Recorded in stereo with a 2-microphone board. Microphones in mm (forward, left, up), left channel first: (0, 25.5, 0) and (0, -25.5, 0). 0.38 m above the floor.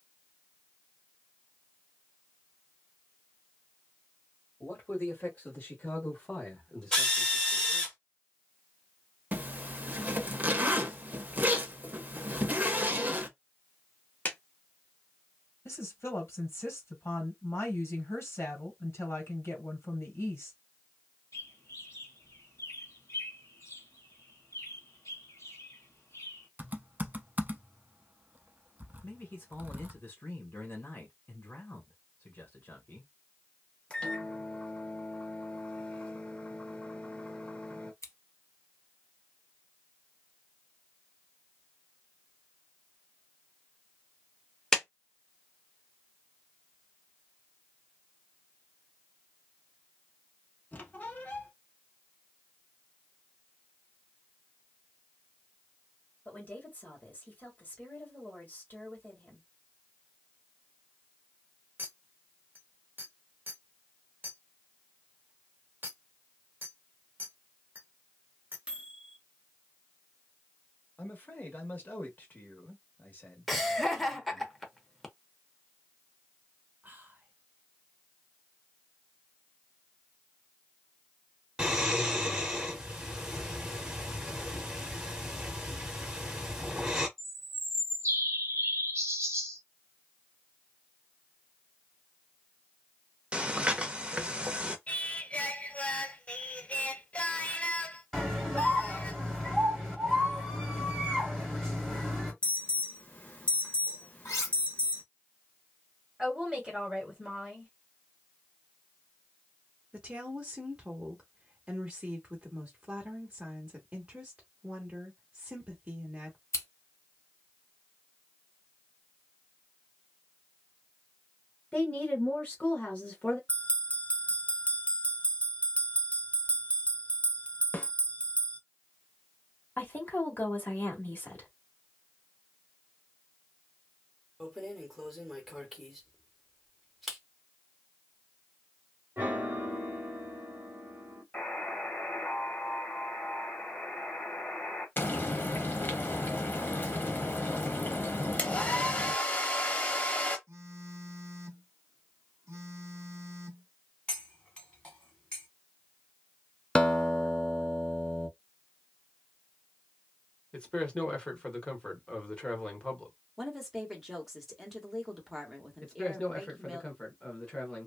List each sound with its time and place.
4.6 s a man speaking: 35° left (ahead or behind), 1.5 m; by 7.9 s 5° right (ahead or behind), 1.2 m
6.9 s a drill: 15° left (ahead or behind), 1.5 m
9.3 s a zipper: 35° right (ahead or behind), 0.6 m
14.2 s a clap: 35° left (ahead or behind), 0.7 m
15.7 s a woman speaking: 60° left (ahead or behind), 1.6 m
21.3 s a bird: 70° left (ahead or behind), 1.2 m
26.6 s typing on a keyboard: 35° right (ahead or behind), 0.5 m
29.0 s a man speaking: 45° left (ahead or behind), 1.9 m
33.9 s a microwave: 20° left (ahead or behind), 0.7 m
38.0 s scissors: 85° left, 0.6 m
44.7 s a clap: 10° left (ahead or behind), 0.7 m
50.7 s a squeak: 35° left (ahead or behind), 0.8 m
56.2 s a woman speaking: 35° left (ahead or behind), 1.7 m
61.8 s a clink: 45° right (ahead or behind), 1.0 m
68.7 s a microwave: 20° right (ahead or behind), 0.6 m
71.0 s a man speaking: 35° left (ahead or behind), 1.1 m
73.5 s laughter: centre (ahead or behind), 0.8 m
76.8 s whispering: 40° right (ahead or behind), 1.0 m
81.6 s snoring: 15° right (ahead or behind), 0.9 m
87.2 s a bird: 60° right (ahead or behind), 1.2 m
93.3 s breathing: 20° right (ahead or behind), 0.6 m
94.9 s singing: 25° left (ahead or behind), 0.6 m
98.1 s a scream: 5° left (ahead or behind), 1.5 m
102.4 s an alarm: 25° left (ahead or behind), 0.9 m
104.2 s cutlery clinking: 70° left (ahead or behind), 1.6 m
106.2 s a woman speaking: 15° right (ahead or behind), 1.5 m
109.9 s a woman speaking: 20° right (ahead or behind), 1.0 m
116.5 s scissors: 75° left (ahead or behind), 1.4 m
121.7 s a woman speaking: 25° left (ahead or behind), 0.8 m
123.5 s a bell: 30° left (ahead or behind), 0.7 m
127.7 s a snare drum: 35° left (ahead or behind), 0.8 m
129.8 s a woman speaking: 40° left (ahead or behind), 1.4 m
134.4 s keys jangling: centre (ahead or behind), 1.0 m
139.2 s a piano: 50° right (ahead or behind), 1.1 m
141.3 s a buzzer: 30° left (ahead or behind), 1.5 m
145.0 s frying: 45° left (ahead or behind), 1.0 m
148.4 s a hair dryer: 30° left (ahead or behind), 0.6 m
150.5 s a phone buzzing: 70° right (ahead or behind), 0.8 m
154.1 s cutlery clinking: 20° left (ahead or behind), 1.4 m
156.8 s a guitar: 20° left (ahead or behind), 0.7 m
160.5 s a man speaking: 20° left (ahead or behind), 1.0 m
163.4 s a woman speaking: 5° right (ahead or behind), 1.1 m
165.8 s a man speaking: 20° left (ahead or behind), 0.8 m